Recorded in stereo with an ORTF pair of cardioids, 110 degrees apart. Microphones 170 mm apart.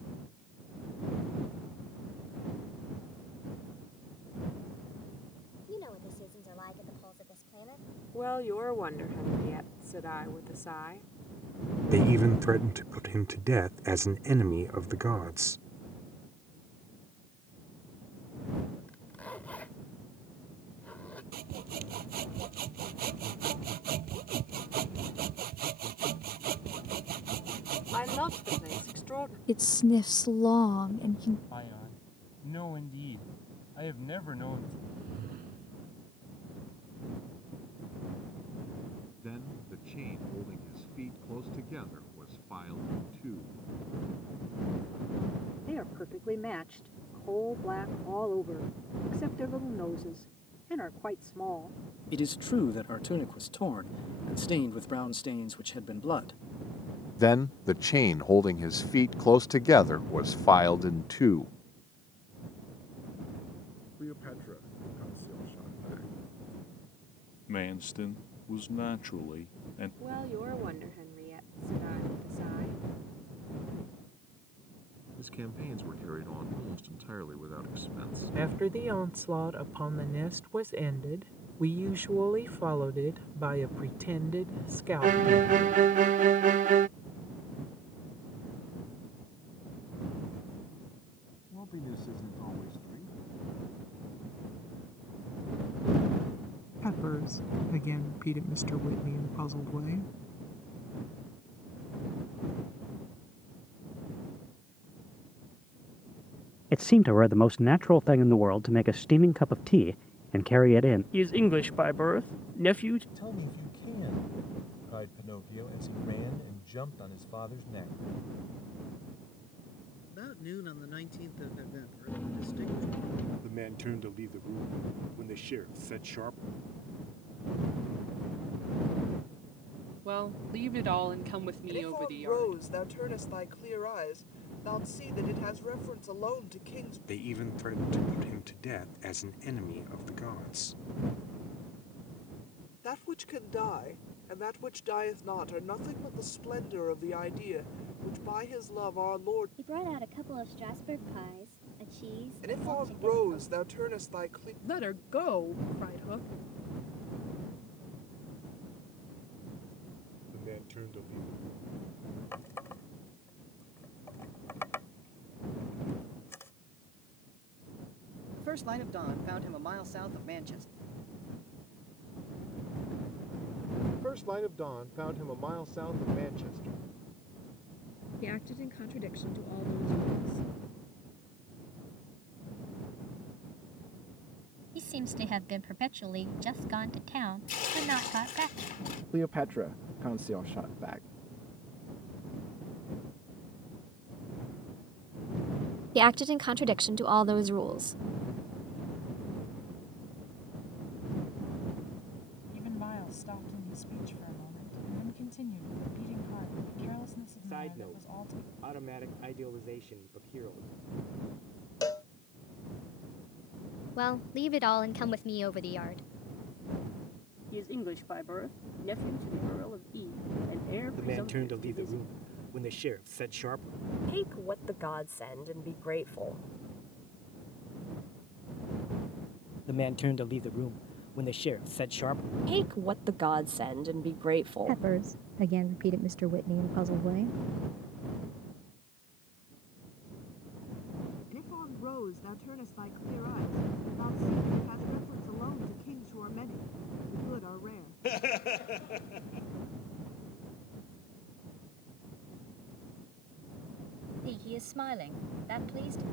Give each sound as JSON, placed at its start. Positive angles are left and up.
{"t": 5.7, "sound": "a woman speaking", "azimuth_deg": 25}
{"t": 8.1, "sound": "a woman speaking", "azimuth_deg": 15}
{"t": 11.9, "sound": "a man speaking", "azimuth_deg": -15}
{"t": 18.9, "sound": "a zipper", "azimuth_deg": 10}
{"t": 21.3, "sound": "sawing", "azimuth_deg": -65}
{"t": 27.9, "sound": "a woman speaking", "azimuth_deg": 10}
{"t": 29.5, "sound": "a woman speaking", "azimuth_deg": 25}
{"t": 31.5, "sound": "a man speaking", "azimuth_deg": 25}
{"t": 34.8, "sound": "a whoosh", "azimuth_deg": -60}
{"t": 39.2, "sound": "a man speaking", "azimuth_deg": -5}
{"t": 45.7, "sound": "a woman speaking", "azimuth_deg": 5}
{"t": 52.1, "sound": "a man speaking", "azimuth_deg": 30}
{"t": 57.2, "sound": "a man speaking", "azimuth_deg": 20}
{"t": 64.0, "sound": "a man speaking", "azimuth_deg": 10}
{"t": 67.5, "sound": "a man speaking", "azimuth_deg": 50}
{"t": 70.0, "sound": "a woman speaking", "azimuth_deg": -65}
{"t": 75.2, "sound": "a man speaking", "azimuth_deg": -10}
{"t": 78.3, "sound": "a woman speaking", "azimuth_deg": -10}
{"t": 85.0, "sound": "a violin", "azimuth_deg": -50}
{"t": 91.5, "sound": "a man speaking", "azimuth_deg": 25}
{"t": 96.8, "sound": "a woman speaking", "azimuth_deg": 15}
{"t": 106.7, "sound": "a man speaking", "azimuth_deg": 5}
{"t": 111.1, "sound": "a man speaking", "azimuth_deg": 10}
{"t": 113.2, "sound": "a man speaking", "azimuth_deg": 25}
{"t": 120.1, "sound": "a man speaking", "azimuth_deg": 60}
{"t": 122.1, "sound": "a microwave", "azimuth_deg": 10}
{"t": 123.4, "sound": "a man speaking", "azimuth_deg": -60}
{"t": 130.1, "sound": "a woman speaking", "azimuth_deg": -60}
{"t": 131.7, "sound": "a woman speaking", "azimuth_deg": 45}
{"t": 137.1, "sound": "a man speaking", "azimuth_deg": 70}
{"t": 142.8, "sound": "a woman speaking", "azimuth_deg": 55}
{"t": 149.6, "sound": "a woman speaking", "azimuth_deg": -40}
{"t": 152.4, "sound": "a woman speaking", "azimuth_deg": -50}
{"t": 154.6, "sound": "a woman speaking", "azimuth_deg": 50}
{"t": 160.3, "sound": "a man speaking", "azimuth_deg": -45}
{"t": 162.3, "sound": "a running tap", "azimuth_deg": 15}
{"t": 168.4, "sound": "a man speaking", "azimuth_deg": -65}
{"t": 173.9, "sound": "a man speaking", "azimuth_deg": -5}
{"t": 178.2, "sound": "a woman speaking", "azimuth_deg": 50}
{"t": 184.8, "sound": "a woman speaking", "azimuth_deg": -50}
{"t": 187.5, "sound": "tearing paper", "azimuth_deg": 55}
{"t": 189.1, "sound": "a man speaking", "azimuth_deg": -10}
{"t": 195.9, "sound": "a woman speaking", "azimuth_deg": -30}
{"t": 202.5, "sound": "a woman speaking", "azimuth_deg": 40}
{"t": 207.4, "sound": "a man speaking", "azimuth_deg": -45}
{"t": 211.8, "sound": "a cowbell", "azimuth_deg": 20}
{"t": 214.0, "sound": "a woman speaking", "azimuth_deg": 65}
{"t": 217.5, "sound": "a man speaking", "azimuth_deg": 20}
{"t": 221.0, "sound": "a man speaking", "azimuth_deg": -65}
{"t": 224.1, "sound": "a woman speaking", "azimuth_deg": 15}
{"t": 229.7, "sound": "a man speaking", "azimuth_deg": 35}
{"t": 232.5, "sound": "a woman speaking", "azimuth_deg": -30}
{"t": 234.7, "sound": "a woman speaking", "azimuth_deg": -65}
{"t": 241.3, "sound": "a woman speaking", "azimuth_deg": 40}
{"t": 248.0, "sound": "laughter", "azimuth_deg": 65}
{"t": 254.2, "sound": "a woman speaking", "azimuth_deg": -70}